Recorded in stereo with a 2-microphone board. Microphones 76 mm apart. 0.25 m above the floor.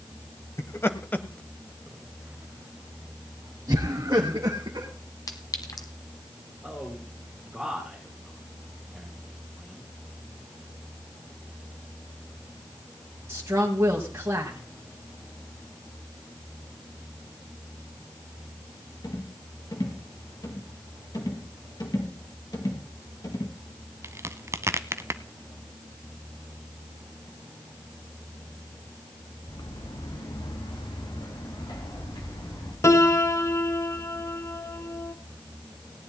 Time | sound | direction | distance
0.6 | laughter | 35° left (ahead or behind) | 1.1 m
5.3 | a clink | 50° left (ahead or behind) | 1.5 m
6.6 | a man speaking | 5° right (ahead or behind) | 6.5 m
13.3 | a woman speaking | 40° right (ahead or behind) | 2 m
19.0 | a rattle | 55° left (ahead or behind) | 2.5 m
24.0 | a crack | 40° right (ahead or behind) | 0.6 m
29.5 | footsteps | 80° left | 1.8 m
32.8 | a piano | 40° left (ahead or behind) | 0.8 m